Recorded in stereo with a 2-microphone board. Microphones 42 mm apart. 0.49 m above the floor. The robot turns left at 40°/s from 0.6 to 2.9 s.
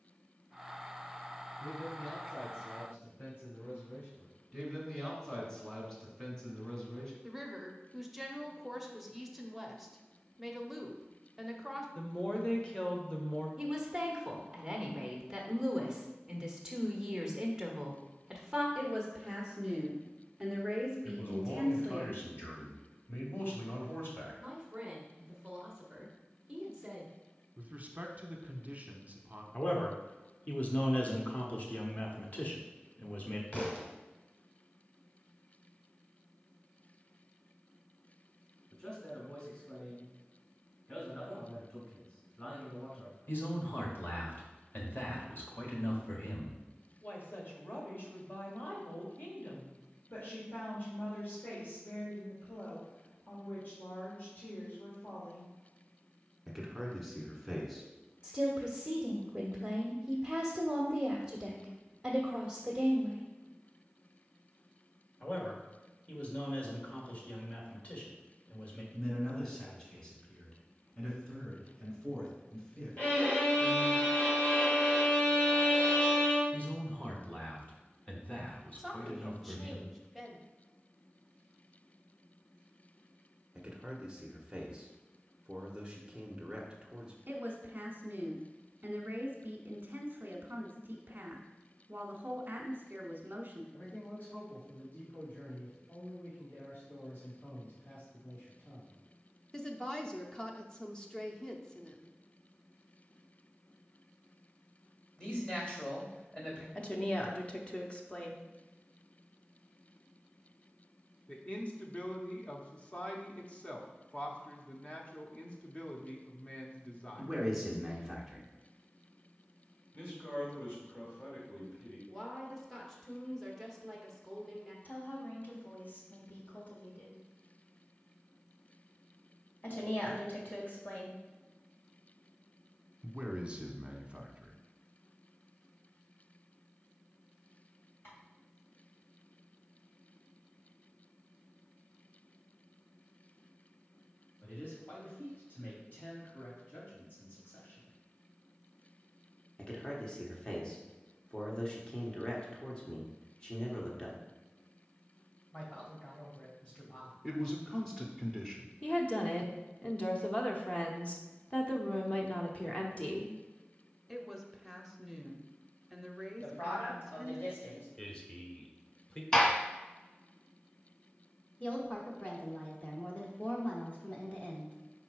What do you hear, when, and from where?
1.6 s a man speaking: 165° left, 2 m; by 4.4 s 110° left, 2 m
4.5 s a man speaking: 15° left (ahead or behind), 2 m
7.2 s a woman speaking: centre (ahead or behind), 0.8 m
11.9 s a woman speaking: 25° left (ahead or behind), 1.1 m
13.6 s a woman speaking: 20° right (ahead or behind), 1.2 m
18.8 s a woman speaking: 5° right (ahead or behind), 1.1 m
21.0 s a man speaking: 60° left (ahead or behind), 1.9 m
24.4 s a man speaking: 10° right (ahead or behind), 1.1 m
27.6 s a man speaking: 40° right (ahead or behind), 0.8 m
29.5 s a man speaking: 40° left (ahead or behind), 0.8 m
33.5 s a thud: 45° left (ahead or behind), 1.4 m
38.7 s a man speaking: 35° left (ahead or behind), 2.5 m
43.3 s a man speaking: 60° left (ahead or behind), 1.6 m
47.0 s a woman speaking: 60° left (ahead or behind), 1.7 m
50.1 s a woman speaking: 50° left (ahead or behind), 1.8 m
56.5 s a man speaking: centre (ahead or behind), 1.4 m
58.2 s a woman speaking: 15° right (ahead or behind), 1.3 m
65.2 s a man speaking: 35° left (ahead or behind), 1.7 m
68.9 s a man speaking: 20° left (ahead or behind), 2.5 m
73.0 s a violin: 45° left (ahead or behind), 2.5 m
76.5 s a man speaking: 40° left (ahead or behind), 1.4 m
78.8 s a woman speaking: 5° left (ahead or behind), 1.0 m
83.5 s a man speaking: 20° right (ahead or behind), 0.8 m
87.3 s a woman speaking: 50° right (ahead or behind), 1.1 m
93.7 s a man speaking: 45° left (ahead or behind), 2.5 m
99.5 s a woman speaking: 20° left (ahead or behind), 0.7 m
105.2 s a man speaking: 25° left (ahead or behind), 2.5 m
106.8 s a woman speaking: 30° left (ahead or behind), 0.8 m
111.3 s a man speaking: 35° left (ahead or behind), 0.9 m
117.2 s a man speaking: centre (ahead or behind), 1.5 m
119.9 s a man speaking: 55° left (ahead or behind), 3 m
122.1 s a woman speaking: 5° left (ahead or behind), 1.7 m
124.8 s a woman speaking: 50° left (ahead or behind), 1.5 m
129.6 s a woman speaking: 50° left (ahead or behind), 2 m
133.0 s a man speaking: 25° right (ahead or behind), 0.8 m
138.1 s tapping: 70° left (ahead or behind), 2.0 m
144.4 s a man speaking: 55° left (ahead or behind), 3 m
149.6 s a man speaking: 25° left (ahead or behind), 1.0 m
155.5 s a man speaking: 40° left (ahead or behind), 2.5 m
157.2 s a man speaking: 10° left (ahead or behind), 0.7 m
158.8 s a woman speaking: 35° left (ahead or behind), 0.9 m
164.1 s a woman speaking: centre (ahead or behind), 0.8 m
166.4 s a man speaking: 65° left (ahead or behind), 2.5 m
168.0 s a man speaking: 25° left (ahead or behind), 1.0 m
169.3 s a gunshot: 20° left (ahead or behind), 1.1 m
171.6 s a woman speaking: 40° left (ahead or behind), 1.3 m